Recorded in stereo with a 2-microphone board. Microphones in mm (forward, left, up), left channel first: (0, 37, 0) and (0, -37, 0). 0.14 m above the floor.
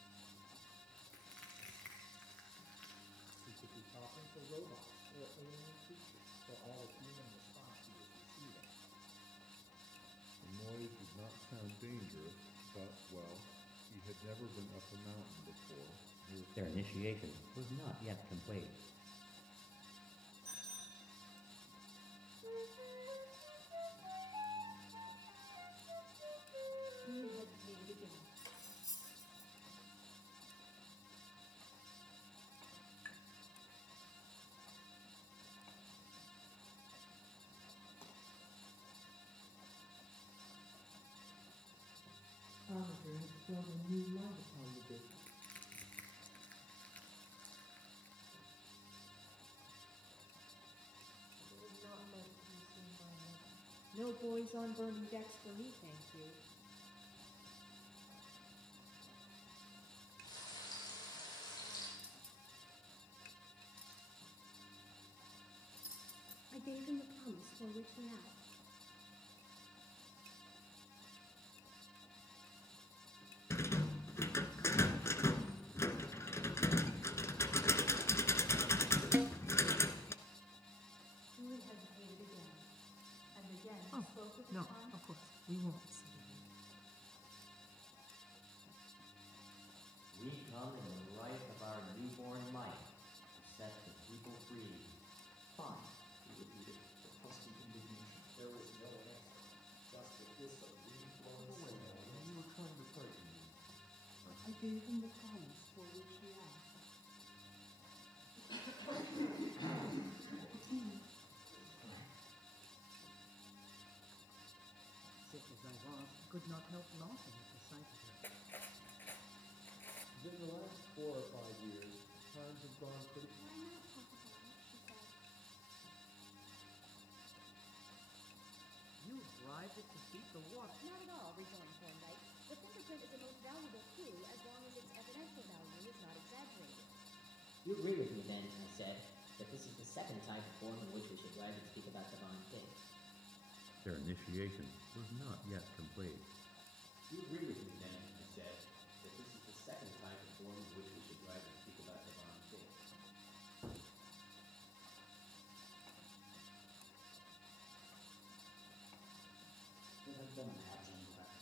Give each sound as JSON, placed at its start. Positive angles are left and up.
{"t": 1.0, "sound": "crushing", "side_deg": 15, "distance_m": 5.5}
{"t": 3.5, "sound": "a man speaking", "side_deg": 55, "distance_m": 2.5}
{"t": 10.4, "sound": "a man speaking", "side_deg": -30, "distance_m": 1.9}
{"t": 16.6, "sound": "a man speaking", "side_deg": 15, "distance_m": 2.5}
{"t": 20.4, "sound": "a bicycle bell", "side_deg": 10, "distance_m": 5.5}
{"t": 22.4, "sound": "a flute", "side_deg": -70, "distance_m": 0.9}
{"t": 27.0, "sound": "a woman speaking", "side_deg": 20, "distance_m": 3.5}
{"t": 28.4, "sound": "cutlery clinking", "side_deg": 50, "distance_m": 2.0}
{"t": 33.0, "sound": "tapping", "side_deg": 30, "distance_m": 1.0}
{"t": 38.0, "sound": "a pop", "side_deg": 30, "distance_m": 5.0}
{"t": 42.7, "sound": "a woman speaking", "side_deg": -10, "distance_m": 7.0}
{"t": 45.1, "sound": "crushing", "side_deg": 20, "distance_m": 2.5}
{"t": 51.5, "sound": "a woman speaking", "side_deg": -35, "distance_m": 4.5}
{"t": 53.9, "sound": "a woman speaking", "side_deg": 25, "distance_m": 3.0}
{"t": 60.2, "sound": "frying", "side_deg": 65, "distance_m": 8.5}
{"t": 62.0, "sound": "keys jangling", "side_deg": -20, "distance_m": 4.0}
{"t": 66.5, "sound": "a woman speaking", "side_deg": 30, "distance_m": 2.5}
{"t": 73.5, "sound": "a rattle", "side_deg": 40, "distance_m": 1.0}
{"t": 79.1, "sound": "a snare drum", "side_deg": -20, "distance_m": 0.7}
{"t": 81.3, "sound": "a woman speaking", "side_deg": 20, "distance_m": 5.0}
{"t": 83.9, "sound": "a woman speaking", "side_deg": -5, "distance_m": 1.1}
{"t": 90.1, "sound": "a man speaking", "side_deg": 30, "distance_m": 6.0}
{"t": 95.6, "sound": "a woman speaking", "side_deg": 50, "distance_m": 6.5}
{"t": 98.4, "sound": "a man speaking", "side_deg": 70, "distance_m": 8.5}
{"t": 101.4, "sound": "a man speaking", "side_deg": 65, "distance_m": 5.0}
{"t": 104.4, "sound": "a woman speaking", "side_deg": 25, "distance_m": 3.5}
{"t": 108.4, "sound": "throat clearing", "side_deg": 80, "distance_m": 9.0}
{"t": 115.2, "sound": "a man speaking", "side_deg": -10, "distance_m": 1.4}
{"t": 118.2, "sound": "cutlery clinking", "side_deg": 30, "distance_m": 1.3}
{"t": 120.2, "sound": "a man speaking", "side_deg": 65, "distance_m": 4.0}
{"t": 123.4, "sound": "a woman speaking", "side_deg": 15, "distance_m": 3.5}
{"t": 129.0, "sound": "a man speaking", "side_deg": 35, "distance_m": 1.3}
{"t": 130.8, "sound": "a woman speaking", "side_deg": -50, "distance_m": 2.0}
{"t": 137.7, "sound": "a man speaking", "side_deg": 65, "distance_m": 4.5}
{"t": 143.8, "sound": "a man speaking", "side_deg": -30, "distance_m": 1.5}
{"t": 147.1, "sound": "a man speaking", "side_deg": 25, "distance_m": 5.0}
{"t": 153.6, "sound": "a gunshot", "side_deg": -20, "distance_m": 1.2}
{"t": 160.1, "sound": "a man speaking", "side_deg": 65, "distance_m": 7.5}